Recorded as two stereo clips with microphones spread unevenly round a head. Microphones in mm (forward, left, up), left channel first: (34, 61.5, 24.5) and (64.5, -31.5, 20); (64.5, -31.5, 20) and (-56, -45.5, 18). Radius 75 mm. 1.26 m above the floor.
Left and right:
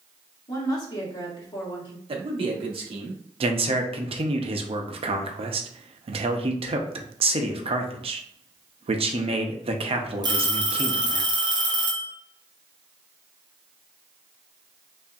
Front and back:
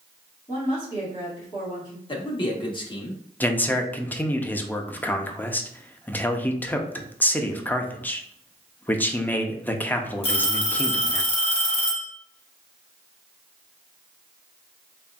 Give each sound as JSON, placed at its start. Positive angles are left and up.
{"t": 0.5, "sound": "a woman speaking", "azimuth_deg": 65, "distance_m": 1.7}
{"t": 2.1, "sound": "a man speaking", "azimuth_deg": -45, "distance_m": 1.2}
{"t": 3.4, "sound": "a man speaking", "azimuth_deg": -70, "distance_m": 0.6}
{"t": 10.2, "sound": "a phone ringing", "azimuth_deg": -30, "distance_m": 1.1}